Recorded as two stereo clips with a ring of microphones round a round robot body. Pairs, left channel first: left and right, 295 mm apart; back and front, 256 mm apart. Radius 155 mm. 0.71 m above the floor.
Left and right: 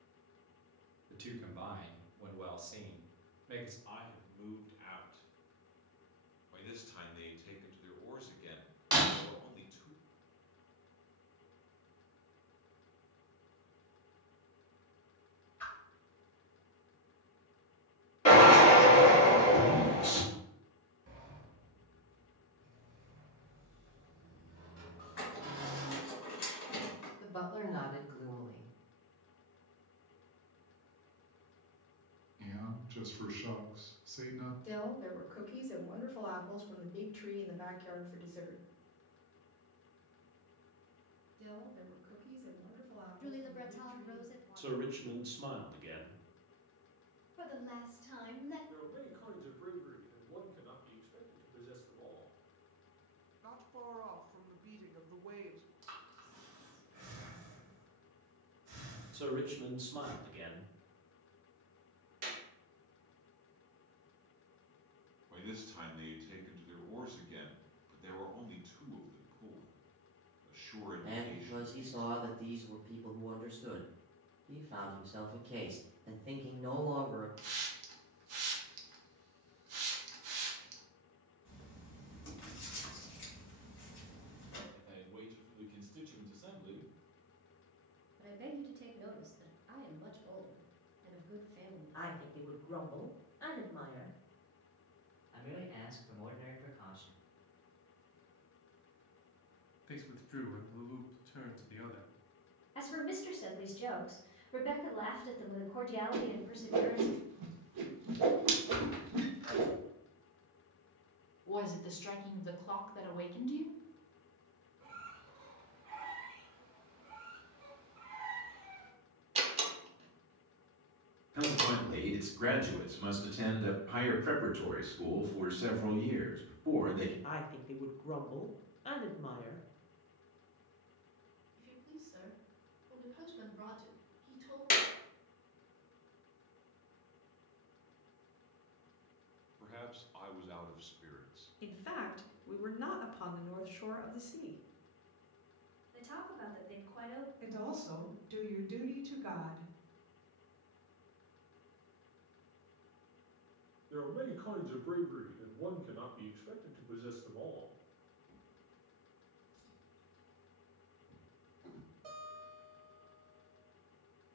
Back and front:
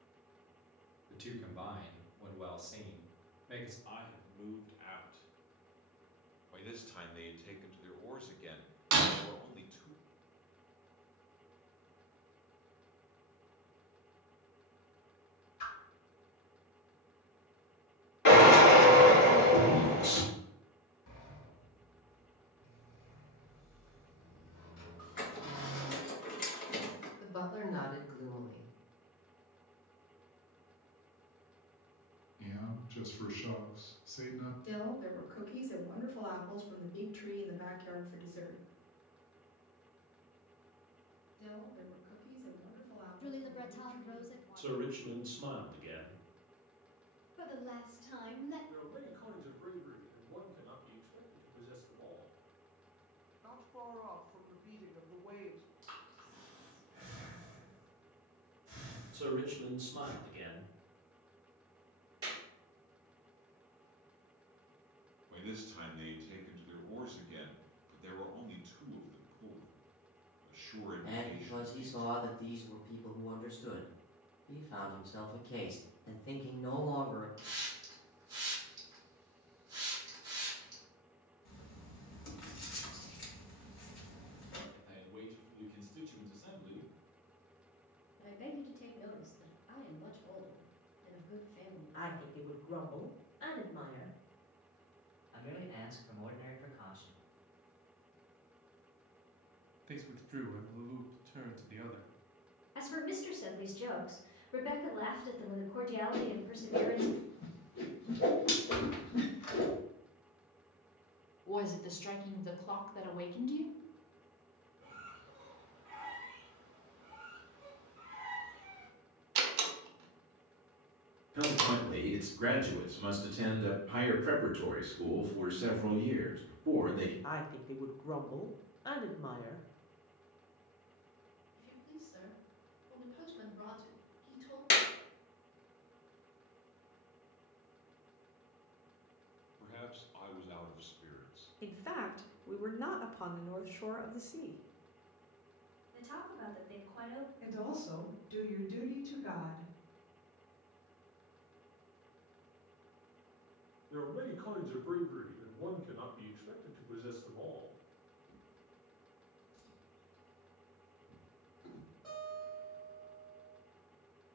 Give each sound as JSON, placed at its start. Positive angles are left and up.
{"t": 1.1, "sound": "a man speaking", "azimuth_deg": -90, "distance_m": 1.0}
{"t": 3.9, "sound": "a man speaking", "azimuth_deg": 135, "distance_m": 1.1}
{"t": 6.5, "sound": "a man speaking", "azimuth_deg": 95, "distance_m": 0.7}
{"t": 8.9, "sound": "breaking glass", "azimuth_deg": -15, "distance_m": 1.0}
{"t": 15.6, "sound": "a whoosh", "azimuth_deg": 175, "distance_m": 0.8}
{"t": 18.2, "sound": "a drill", "azimuth_deg": 150, "distance_m": 1.8}
{"t": 21.1, "sound": "a sliding door", "azimuth_deg": -155, "distance_m": 1.2}
{"t": 25.0, "sound": "a squeak", "azimuth_deg": 120, "distance_m": 1.4}
{"t": 27.2, "sound": "a woman speaking", "azimuth_deg": 160, "distance_m": 1.3}
{"t": 32.4, "sound": "a man speaking", "azimuth_deg": -140, "distance_m": 1.1}
{"t": 34.6, "sound": "a woman speaking", "azimuth_deg": 160, "distance_m": 2.0}
{"t": 41.4, "sound": "a woman speaking", "azimuth_deg": -110, "distance_m": 1.2}
{"t": 43.2, "sound": "a woman speaking", "azimuth_deg": 130, "distance_m": 0.5}
{"t": 44.6, "sound": "a man speaking", "azimuth_deg": -45, "distance_m": 0.9}
{"t": 47.4, "sound": "a woman speaking", "azimuth_deg": 170, "distance_m": 1.9}
{"t": 48.7, "sound": "a man speaking", "azimuth_deg": -50, "distance_m": 1.2}
{"t": 53.4, "sound": "a woman speaking", "azimuth_deg": -85, "distance_m": 0.5}
{"t": 55.8, "sound": "breathing", "azimuth_deg": -60, "distance_m": 1.4}
{"t": 59.1, "sound": "a man speaking", "azimuth_deg": -65, "distance_m": 1.6}
{"t": 62.2, "sound": "a clap", "azimuth_deg": -75, "distance_m": 1.6}
{"t": 65.3, "sound": "a man speaking", "azimuth_deg": -20, "distance_m": 1.3}
{"t": 71.0, "sound": "a man speaking", "azimuth_deg": -155, "distance_m": 0.9}
{"t": 77.4, "sound": "a hiss", "azimuth_deg": -75, "distance_m": 0.9}
{"t": 81.5, "sound": "writing", "azimuth_deg": 140, "distance_m": 1.8}
{"t": 84.7, "sound": "a man speaking", "azimuth_deg": -50, "distance_m": 1.9}
{"t": 88.2, "sound": "a woman speaking", "azimuth_deg": -130, "distance_m": 1.0}
{"t": 91.9, "sound": "a woman speaking", "azimuth_deg": 170, "distance_m": 1.7}
{"t": 95.3, "sound": "a man speaking", "azimuth_deg": 165, "distance_m": 1.9}
{"t": 99.9, "sound": "a man speaking", "azimuth_deg": 60, "distance_m": 0.7}
{"t": 102.8, "sound": "a woman speaking", "azimuth_deg": 160, "distance_m": 1.3}
{"t": 106.1, "sound": "a whoosh", "azimuth_deg": -120, "distance_m": 0.7}
{"t": 108.7, "sound": "a squeak", "azimuth_deg": -165, "distance_m": 1.4}
{"t": 111.5, "sound": "a woman speaking", "azimuth_deg": 135, "distance_m": 0.9}
{"t": 114.8, "sound": "a squeak", "azimuth_deg": -70, "distance_m": 1.6}
{"t": 119.3, "sound": "a door slam", "azimuth_deg": -20, "distance_m": 0.6}
{"t": 121.3, "sound": "a man speaking", "azimuth_deg": -40, "distance_m": 2.0}
{"t": 127.2, "sound": "a woman speaking", "azimuth_deg": 125, "distance_m": 0.6}
{"t": 131.6, "sound": "a woman speaking", "azimuth_deg": -140, "distance_m": 1.3}
{"t": 134.7, "sound": "a clap", "azimuth_deg": 145, "distance_m": 0.6}
{"t": 139.6, "sound": "a man speaking", "azimuth_deg": 180, "distance_m": 0.6}
{"t": 141.6, "sound": "a woman speaking", "azimuth_deg": 100, "distance_m": 0.6}
{"t": 145.9, "sound": "a woman speaking", "azimuth_deg": -50, "distance_m": 1.3}
{"t": 147.4, "sound": "a woman speaking", "azimuth_deg": -115, "distance_m": 1.2}
{"t": 153.9, "sound": "a man speaking", "azimuth_deg": -65, "distance_m": 1.7}
{"t": 158.3, "sound": "a drawer", "azimuth_deg": 155, "distance_m": 1.6}
{"t": 162.0, "sound": "a guitar", "azimuth_deg": -90, "distance_m": 1.7}